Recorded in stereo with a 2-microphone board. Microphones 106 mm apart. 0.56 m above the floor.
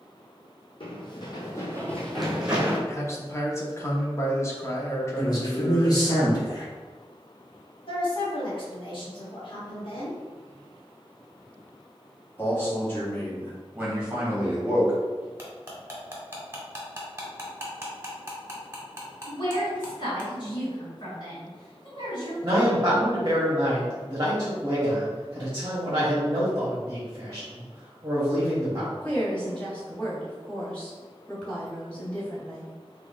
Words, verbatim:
Perhaps the pirates have come by this cry or trying to... There was a familiar sound there. There are several explanations of what happened then. All soldier maiden. When you finally awoke. Where in the sky did you come from then? And where is your... Now I'm bound to bear in mind that I took Wega at a time when I had no thought of being fashionable or of leaving the bound. Queer isn't just the word, of course, replied Rose indifferently.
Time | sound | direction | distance
0.8 | running footsteps | 60° left (ahead or behind) | 1.2 m
2.9 | a man speaking | 30° left (ahead or behind) | 0.6 m
5.2 | a man speaking | 40° left (ahead or behind) | 1.3 m
7.9 | a woman speaking | 55° left (ahead or behind) | 1.5 m
12.4 | a man speaking | 20° left (ahead or behind) | 1.4 m
13.8 | a man speaking | 10° right (ahead or behind) | 1.4 m
15.4 | cutlery clinking | 25° right (ahead or behind) | 1.1 m
19.2 | a woman speaking | 50° left (ahead or behind) | 1.9 m
22.4 | a man speaking | 35° right (ahead or behind) | 1.0 m
29.0 | a woman speaking | 10° left (ahead or behind) | 1.6 m